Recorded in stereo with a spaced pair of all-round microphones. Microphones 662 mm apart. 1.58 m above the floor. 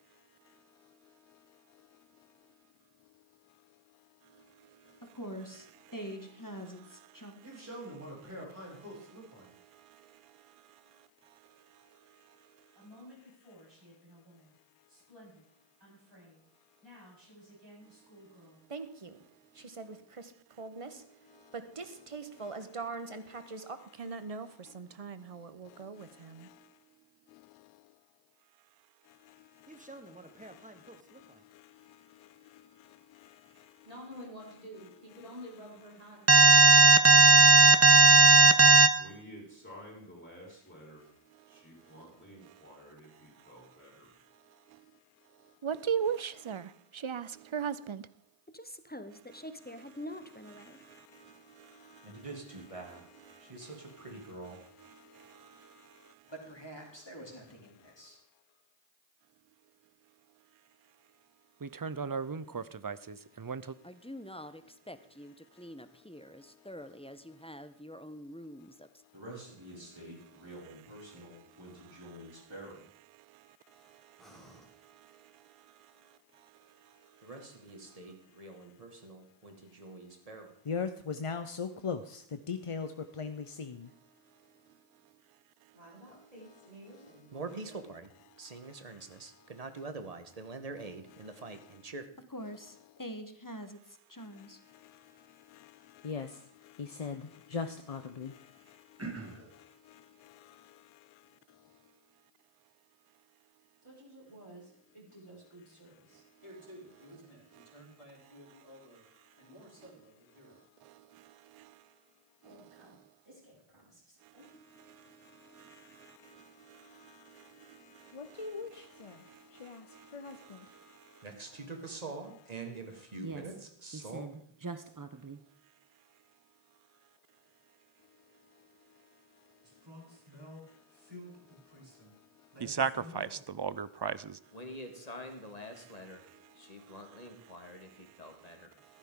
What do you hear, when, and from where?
5.0 s a woman speaking: 30° left (ahead or behind), 2 m
7.4 s a man speaking: 25° right (ahead or behind), 6.5 m
12.8 s a woman speaking: 40° right (ahead or behind), 9 m
18.7 s a woman speaking: 50° right (ahead or behind), 1.2 m
23.9 s a woman speaking: 60° right (ahead or behind), 0.8 m
29.7 s a man speaking: 10° right (ahead or behind), 1.1 m
33.9 s a woman speaking: 70° right (ahead or behind), 5 m
36.3 s an alarm: 25° right (ahead or behind), 0.8 m
39.0 s a man speaking: 15° left (ahead or behind), 5 m
45.6 s a woman speaking: 50° right (ahead or behind), 0.6 m
48.5 s a woman speaking: 15° left (ahead or behind), 0.8 m
52.0 s a man speaking: 55° right (ahead or behind), 2.5 m
56.3 s a man speaking: 40° left (ahead or behind), 3 m
61.6 s a man speaking: 35° right (ahead or behind), 0.5 m
63.8 s a woman speaking: 10° left (ahead or behind), 0.6 m
69.1 s a man speaking: 40° right (ahead or behind), 5.5 m
74.2 s breathing: centre (ahead or behind), 3 m
77.2 s a man speaking: 65° right (ahead or behind), 2.0 m
80.7 s a man speaking: 55° left (ahead or behind), 0.6 m
85.7 s a woman speaking: 90° right, 8 m
87.3 s a man speaking: 65° right (ahead or behind), 1.2 m
92.2 s a woman speaking: 30° left (ahead or behind), 1.1 m
96.0 s a woman speaking: 65° left (ahead or behind), 0.8 m
99.0 s throat clearing: 20° right (ahead or behind), 2 m
103.8 s a woman speaking: 50° right (ahead or behind), 5.5 m
106.4 s a man speaking: 65° left (ahead or behind), 4 m
112.4 s a woman speaking: 50° right (ahead or behind), 7.5 m
118.1 s a woman speaking: 55° left (ahead or behind), 0.7 m
121.2 s a man speaking: 75° right (ahead or behind), 1.7 m
123.2 s a woman speaking: 30° right (ahead or behind), 0.7 m
129.6 s a man speaking: 40° right (ahead or behind), 8.5 m
132.6 s a man speaking: 40° right (ahead or behind), 0.5 m
134.5 s a man speaking: 75° left (ahead or behind), 1.9 m